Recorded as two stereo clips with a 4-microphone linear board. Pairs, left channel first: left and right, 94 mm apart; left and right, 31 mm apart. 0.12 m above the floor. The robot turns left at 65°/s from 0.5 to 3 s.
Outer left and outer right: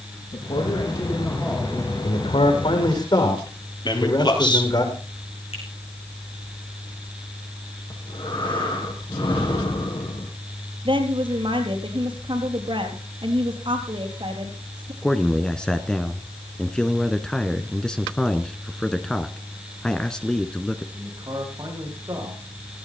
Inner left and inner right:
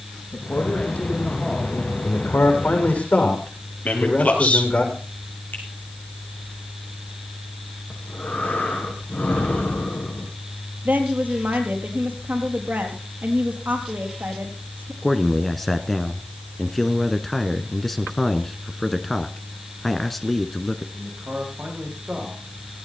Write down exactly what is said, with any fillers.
Before they exited in the hall, when the car finally stopped, Memory the rest plus. of them got... Then she was reminded that he must crumble the bread, and he was awfully excited. Accordingly, I sat down, and feeling rather tired and disinclined for further talk, I asked leave to look at... When the car finally stopped,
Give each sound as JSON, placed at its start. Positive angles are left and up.
{"t": 0.3, "sound": "a man speaking", "azimuth_deg": 65, "distance_m": 5.5}
{"t": 2.0, "sound": "a man speaking", "azimuth_deg": 115, "distance_m": 6.0}
{"t": 3.9, "sound": "a man speaking", "side_deg": 50, "distance_m": 4.0}
{"t": 5.5, "sound": "a finger snap", "side_deg": 80, "distance_m": 6.5}
{"t": 7.9, "sound": "breathing", "side_deg": 65, "distance_m": 5.5}
{"t": 10.8, "sound": "a woman speaking", "side_deg": -65, "distance_m": 4.0}
{"t": 15.0, "sound": "a man speaking", "side_deg": 5, "distance_m": 1.1}
{"t": 20.9, "sound": "a man speaking", "side_deg": -45, "distance_m": 7.0}